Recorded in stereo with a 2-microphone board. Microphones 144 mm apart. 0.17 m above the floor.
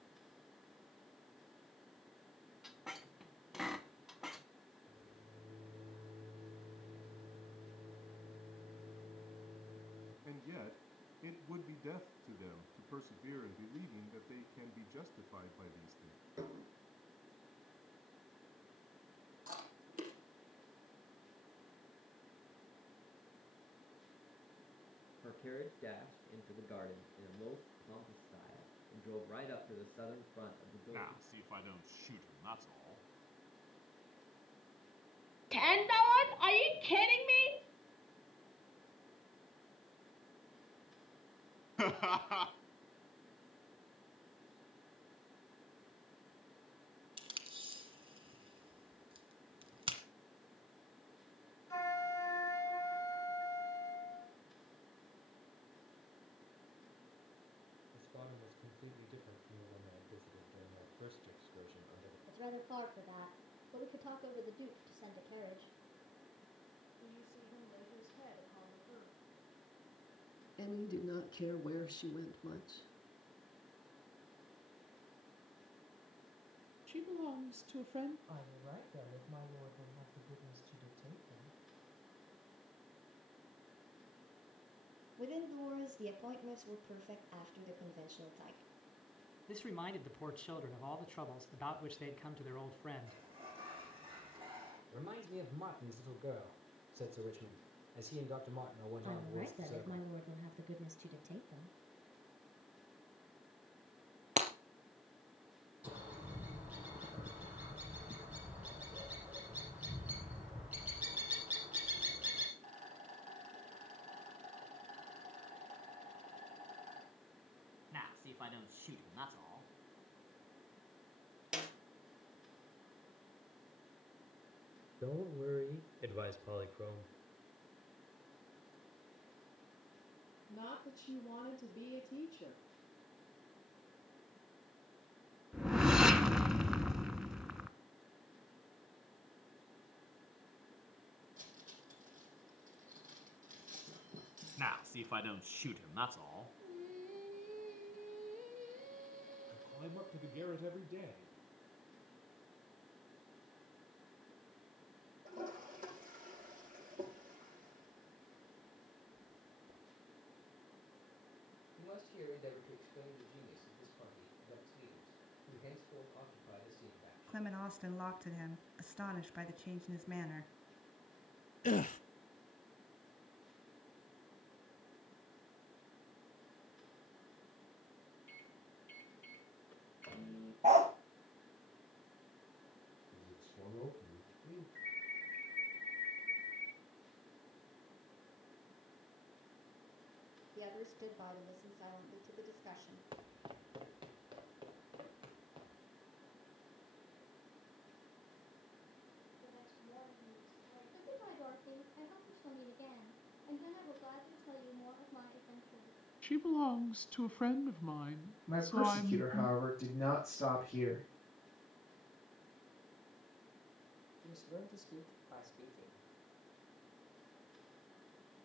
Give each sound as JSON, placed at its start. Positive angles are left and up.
{"t": 2.6, "sound": "a squeak", "side_deg": 0, "distance_m": 0.7}
{"t": 4.9, "sound": "a microwave", "side_deg": -45, "distance_m": 6.5}
{"t": 10.2, "sound": "a man speaking", "side_deg": -20, "distance_m": 1.7}
{"t": 16.4, "sound": "dishes clattering", "side_deg": -25, "distance_m": 1.6}
{"t": 19.5, "sound": "chewing", "side_deg": -75, "distance_m": 3.5}
{"t": 25.2, "sound": "a man speaking", "side_deg": 10, "distance_m": 3.0}
{"t": 30.9, "sound": "a man speaking", "side_deg": -20, "distance_m": 1.3}
{"t": 35.5, "sound": "a shout", "side_deg": 0, "distance_m": 1.8}
{"t": 41.8, "sound": "laughter", "side_deg": 5, "distance_m": 1.3}
{"t": 47.2, "sound": "tape being pulled", "side_deg": -40, "distance_m": 1.7}
{"t": 51.7, "sound": "a flute", "side_deg": 20, "distance_m": 1.3}
{"t": 57.9, "sound": "a man speaking", "side_deg": -40, "distance_m": 3.0}
{"t": 62.3, "sound": "a woman speaking", "side_deg": -35, "distance_m": 3.5}
{"t": 67.0, "sound": "a woman speaking", "side_deg": 20, "distance_m": 6.5}
{"t": 70.6, "sound": "a woman speaking", "side_deg": 30, "distance_m": 2.0}
{"t": 76.9, "sound": "a woman speaking", "side_deg": -50, "distance_m": 3.5}
{"t": 78.3, "sound": "a woman speaking", "side_deg": -45, "distance_m": 6.5}
{"t": 85.2, "sound": "a woman speaking", "side_deg": -60, "distance_m": 5.0}
{"t": 89.5, "sound": "a man speaking", "side_deg": 10, "distance_m": 1.7}
{"t": 93.1, "sound": "a sliding door", "side_deg": -40, "distance_m": 5.5}
{"t": 94.9, "sound": "a man speaking", "side_deg": -50, "distance_m": 6.5}
{"t": 99.0, "sound": "a woman speaking", "side_deg": -60, "distance_m": 3.0}
{"t": 104.4, "sound": "breaking glass", "side_deg": -55, "distance_m": 2.0}
{"t": 105.8, "sound": "a bird", "side_deg": -10, "distance_m": 6.0}
{"t": 112.6, "sound": "a rattle", "side_deg": -55, "distance_m": 4.5}
{"t": 117.9, "sound": "a man speaking", "side_deg": -15, "distance_m": 1.7}
{"t": 121.5, "sound": "a clap", "side_deg": -5, "distance_m": 3.0}
{"t": 125.0, "sound": "a man speaking", "side_deg": -20, "distance_m": 2.0}
{"t": 130.5, "sound": "a woman speaking", "side_deg": 25, "distance_m": 4.0}
{"t": 135.5, "sound": "a whoosh", "side_deg": -5, "distance_m": 1.0}
{"t": 141.4, "sound": "cutlery clinking", "side_deg": -70, "distance_m": 3.5}
{"t": 144.6, "sound": "a man speaking", "side_deg": -15, "distance_m": 1.5}
{"t": 146.6, "sound": "singing", "side_deg": -70, "distance_m": 2.0}
{"t": 149.5, "sound": "a man speaking", "side_deg": -75, "distance_m": 4.0}
{"t": 155.2, "sound": "a toilet flushing", "side_deg": -80, "distance_m": 9.5}
{"t": 161.8, "sound": "a man speaking", "side_deg": 35, "distance_m": 8.5}
{"t": 167.3, "sound": "a woman speaking", "side_deg": -5, "distance_m": 2.0}
{"t": 171.6, "sound": "a gasp", "side_deg": 70, "distance_m": 0.5}
{"t": 178.3, "sound": "a microwave", "side_deg": 15, "distance_m": 2.0}
{"t": 180.6, "sound": "a dog barking", "side_deg": -55, "distance_m": 2.5}
{"t": 183.1, "sound": "a man speaking", "side_deg": 35, "distance_m": 8.5}
{"t": 184.8, "sound": "an alarm", "side_deg": -75, "distance_m": 9.0}
{"t": 190.6, "sound": "a woman speaking", "side_deg": -25, "distance_m": 4.0}
{"t": 193.1, "sound": "footsteps", "side_deg": -35, "distance_m": 0.9}
{"t": 199.4, "sound": "a woman speaking", "side_deg": 35, "distance_m": 6.5}
{"t": 200.9, "sound": "a woman speaking", "side_deg": 20, "distance_m": 6.5}
{"t": 206.2, "sound": "a woman speaking", "side_deg": 10, "distance_m": 1.0}
{"t": 208.5, "sound": "a man speaking", "side_deg": 20, "distance_m": 10.0}
{"t": 214.2, "sound": "a man speaking", "side_deg": 0, "distance_m": 8.5}